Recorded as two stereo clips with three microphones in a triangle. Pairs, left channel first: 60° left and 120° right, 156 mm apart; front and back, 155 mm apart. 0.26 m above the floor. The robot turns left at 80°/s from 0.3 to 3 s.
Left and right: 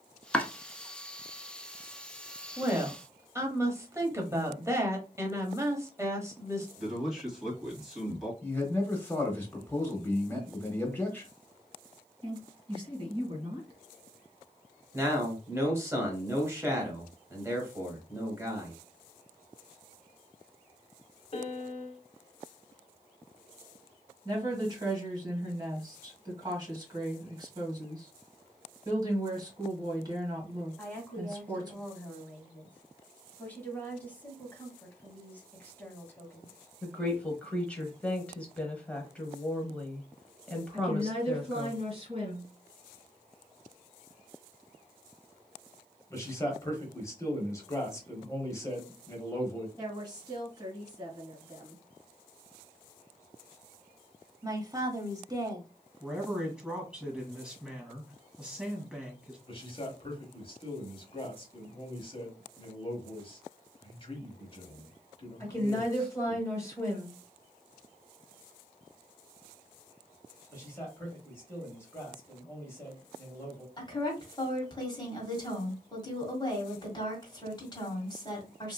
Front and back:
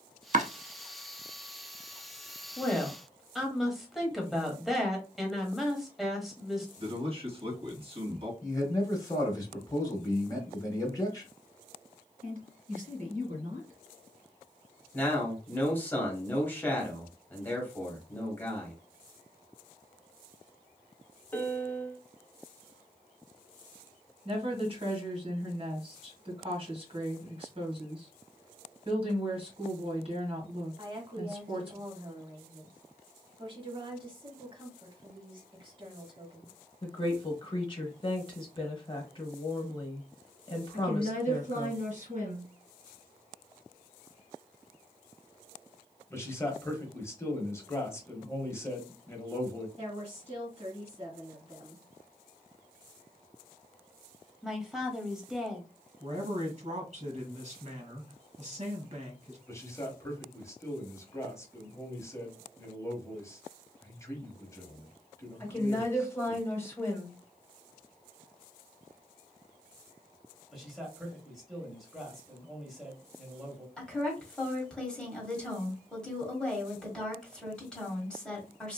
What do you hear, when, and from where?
0.3 s chopping: 145° left, 0.5 m; by 0.5 s 130° left, 0.5 m
2.6 s a woman speaking: 60° right, 1.0 m; by 6.7 s 95° right, 1.0 m
6.8 s a man speaking: 155° left, 2.0 m
8.4 s a man speaking: straight ahead, 1.0 m
12.2 s a woman speaking: 165° right, 1.9 m
14.9 s a man speaking: 65° right, 1.3 m
21.3 s a piano: 75° left, 0.7 m
24.2 s a woman speaking: 165° right, 1.8 m
30.8 s a woman speaking: 135° left, 1.4 m
36.8 s a woman speaking: 15° right, 1.0 m
40.7 s a woman speaking: 165° right, 2.5 m
46.1 s a man speaking: 40° left, 1.0 m
49.8 s a woman speaking: 170° right, 1.9 m
54.4 s a man speaking: 95° right, 1.0 m
56.0 s a man speaking: 160° left, 1.5 m
59.5 s a man speaking: 60° left, 1.1 m
65.4 s a woman speaking: 40° left, 1.6 m
70.5 s a man speaking: 90° left, 1.5 m
73.8 s a woman speaking: 80° left, 1.6 m